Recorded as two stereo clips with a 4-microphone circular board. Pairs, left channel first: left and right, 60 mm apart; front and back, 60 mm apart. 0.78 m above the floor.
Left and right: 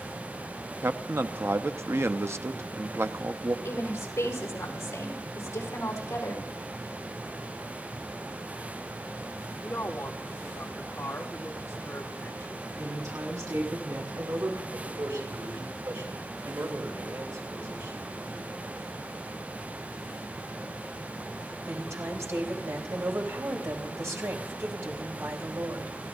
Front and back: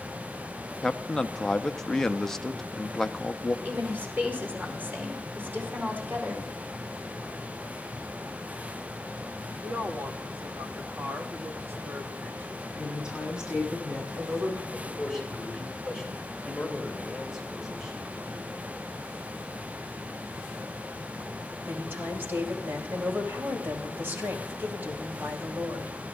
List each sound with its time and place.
0.8 s a man speaking: 80° right, 0.7 m
3.6 s a woman speaking: 125° left, 4 m
9.6 s a woman speaking: 135° left, 1.7 m
12.8 s a woman speaking: 105° right, 9.5 m
14.7 s a man speaking: 90° right, 7 m
21.6 s a woman speaking: 125° right, 3.5 m